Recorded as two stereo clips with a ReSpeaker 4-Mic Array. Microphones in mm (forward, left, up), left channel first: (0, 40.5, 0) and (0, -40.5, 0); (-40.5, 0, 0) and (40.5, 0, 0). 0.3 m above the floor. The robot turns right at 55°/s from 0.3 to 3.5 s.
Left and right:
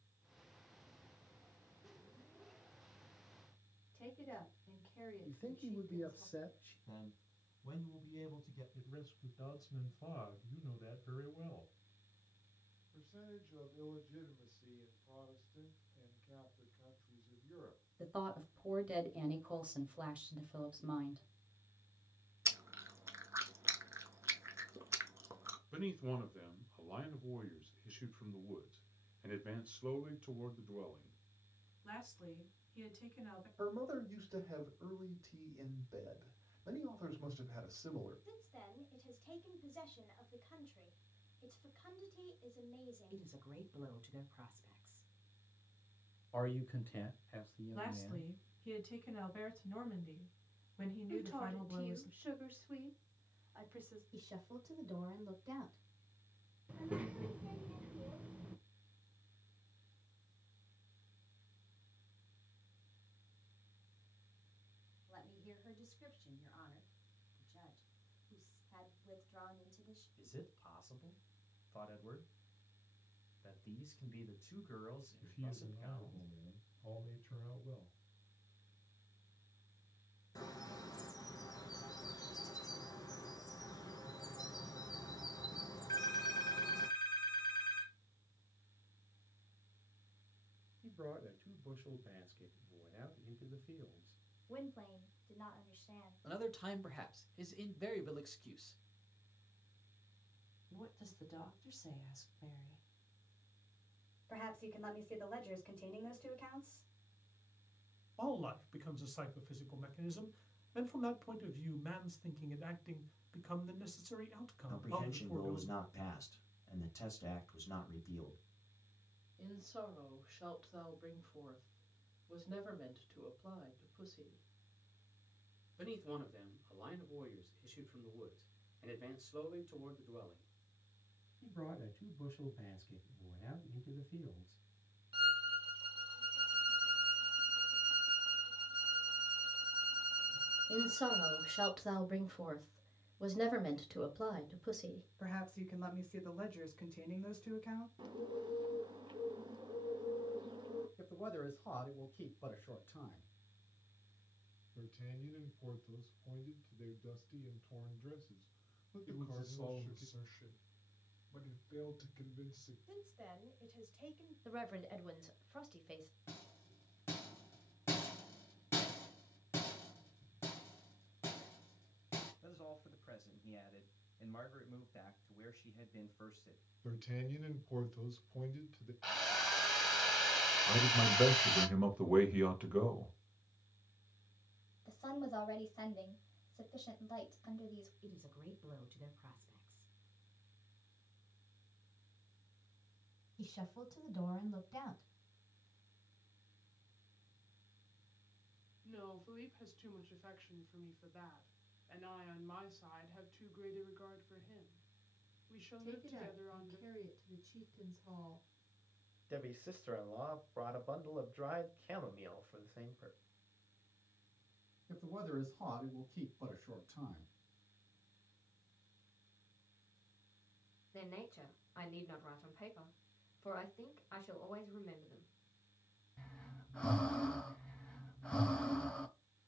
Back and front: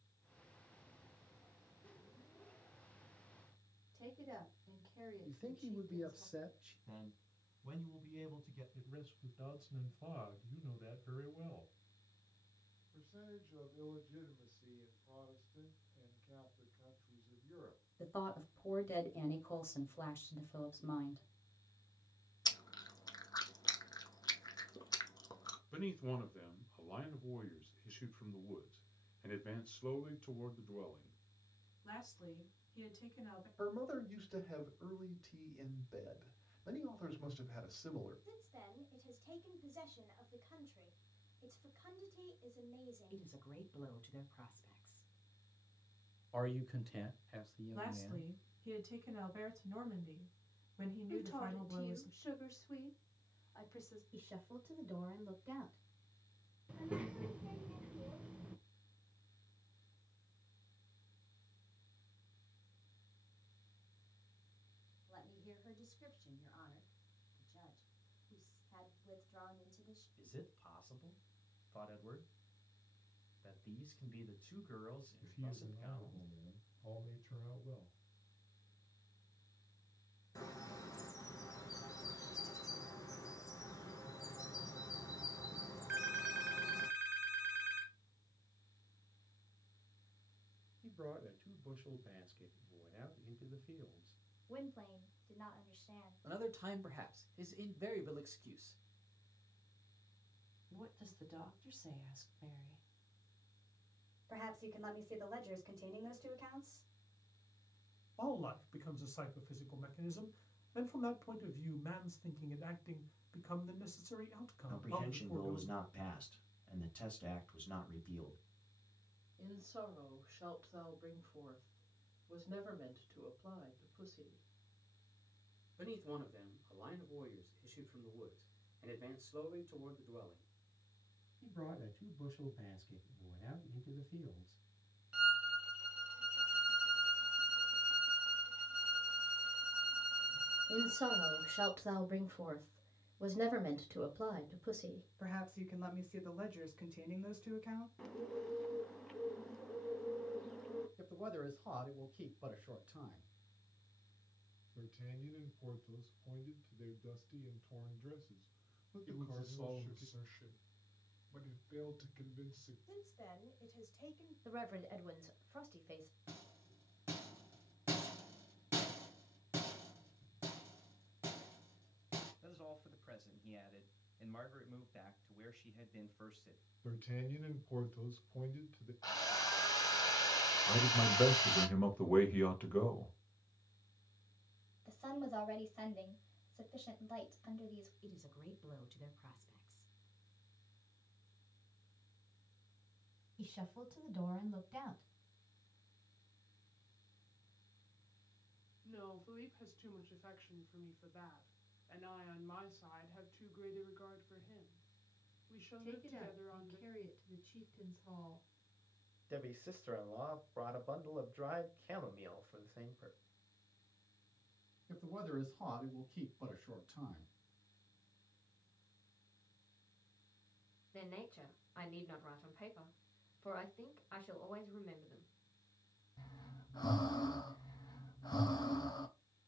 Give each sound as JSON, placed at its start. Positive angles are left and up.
{"t": 3.9, "sound": "a woman speaking", "azimuth_deg": 20, "distance_m": 1.3}
{"t": 5.2, "sound": "a man speaking", "azimuth_deg": 65, "distance_m": 0.9}
{"t": 6.9, "sound": "a man speaking", "azimuth_deg": 75, "distance_m": 2.0}
{"t": 8.7, "sound": "a man speaking", "azimuth_deg": 75, "distance_m": 2.0}
{"t": 12.9, "sound": "a man speaking", "azimuth_deg": -25, "distance_m": 1.6}
{"t": 18.0, "sound": "a woman speaking", "azimuth_deg": -155, "distance_m": 1.1}
{"t": 22.4, "sound": "chewing", "azimuth_deg": -145, "distance_m": 0.5}
{"t": 25.7, "sound": "a man speaking", "azimuth_deg": -135, "distance_m": 1.0}
{"t": 31.8, "sound": "a woman speaking", "azimuth_deg": 160, "distance_m": 2.0}
{"t": 33.6, "sound": "a man speaking", "azimuth_deg": -95, "distance_m": 1.4}
{"t": 38.2, "sound": "a woman speaking", "azimuth_deg": 20, "distance_m": 1.4}
{"t": 43.1, "sound": "a woman speaking", "azimuth_deg": -130, "distance_m": 1.0}
{"t": 46.3, "sound": "a man speaking", "azimuth_deg": 80, "distance_m": 0.9}
{"t": 47.7, "sound": "a woman speaking", "azimuth_deg": 25, "distance_m": 1.9}
{"t": 51.1, "sound": "a woman speaking", "azimuth_deg": -150, "distance_m": 1.1}
{"t": 54.1, "sound": "a woman speaking", "azimuth_deg": -55, "distance_m": 1.3}
{"t": 56.7, "sound": "a child speaking", "azimuth_deg": -45, "distance_m": 0.5}
{"t": 65.1, "sound": "a woman speaking", "azimuth_deg": 160, "distance_m": 2.0}
{"t": 70.2, "sound": "a man speaking", "azimuth_deg": 120, "distance_m": 1.2}
{"t": 75.2, "sound": "a man speaking", "azimuth_deg": 150, "distance_m": 2.0}
{"t": 80.3, "sound": "a bird", "azimuth_deg": 130, "distance_m": 0.7}
{"t": 85.9, "sound": "a phone ringing", "azimuth_deg": 70, "distance_m": 1.9}
{"t": 90.8, "sound": "a man speaking", "azimuth_deg": -55, "distance_m": 0.9}
{"t": 94.5, "sound": "a woman speaking", "azimuth_deg": 115, "distance_m": 1.4}
{"t": 96.2, "sound": "a man speaking", "azimuth_deg": 10, "distance_m": 1.0}
{"t": 100.7, "sound": "a woman speaking", "azimuth_deg": 65, "distance_m": 2.0}
{"t": 104.3, "sound": "a woman speaking", "azimuth_deg": 20, "distance_m": 1.8}
{"t": 108.2, "sound": "a man speaking", "azimuth_deg": 180, "distance_m": 1.1}
{"t": 114.7, "sound": "a man speaking", "azimuth_deg": 110, "distance_m": 2.0}
{"t": 119.4, "sound": "a woman speaking", "azimuth_deg": -10, "distance_m": 1.5}
{"t": 125.8, "sound": "a man speaking", "azimuth_deg": -15, "distance_m": 1.3}
{"t": 131.4, "sound": "a man speaking", "azimuth_deg": 140, "distance_m": 2.0}
{"t": 135.1, "sound": "a violin", "azimuth_deg": -80, "distance_m": 0.7}
{"t": 140.7, "sound": "a woman speaking", "azimuth_deg": -5, "distance_m": 1.3}
{"t": 145.2, "sound": "a woman speaking", "azimuth_deg": 40, "distance_m": 1.2}
{"t": 148.0, "sound": "a bird", "azimuth_deg": -95, "distance_m": 0.6}
{"t": 151.0, "sound": "a man speaking", "azimuth_deg": 55, "distance_m": 1.2}
{"t": 154.8, "sound": "a man speaking", "azimuth_deg": 50, "distance_m": 1.2}
{"t": 159.1, "sound": "a man speaking", "azimuth_deg": 80, "distance_m": 1.9}
{"t": 162.9, "sound": "a woman speaking", "azimuth_deg": -160, "distance_m": 1.4}
{"t": 164.4, "sound": "a woman speaking", "azimuth_deg": -15, "distance_m": 1.0}
{"t": 166.3, "sound": "a rattle", "azimuth_deg": 45, "distance_m": 1.4}
{"t": 172.4, "sound": "a man speaking", "azimuth_deg": 85, "distance_m": 1.1}
{"t": 176.8, "sound": "a man speaking", "azimuth_deg": 180, "distance_m": 1.0}
{"t": 179.0, "sound": "a drill", "azimuth_deg": 175, "distance_m": 1.6}
{"t": 180.7, "sound": "a man speaking", "azimuth_deg": -140, "distance_m": 0.9}
{"t": 184.8, "sound": "a woman speaking", "azimuth_deg": 90, "distance_m": 2.0}
{"t": 188.0, "sound": "a woman speaking", "azimuth_deg": -85, "distance_m": 0.9}
{"t": 193.4, "sound": "a woman speaking", "azimuth_deg": 70, "distance_m": 2.5}
{"t": 198.8, "sound": "a woman speaking", "azimuth_deg": 180, "distance_m": 1.4}
{"t": 205.8, "sound": "a woman speaking", "azimuth_deg": -115, "distance_m": 1.9}
{"t": 209.3, "sound": "a man speaking", "azimuth_deg": -40, "distance_m": 1.1}
{"t": 214.9, "sound": "a man speaking", "azimuth_deg": -70, "distance_m": 1.7}
{"t": 220.9, "sound": "a woman speaking", "azimuth_deg": 120, "distance_m": 1.2}
{"t": 226.2, "sound": "breathing", "azimuth_deg": 165, "distance_m": 0.7}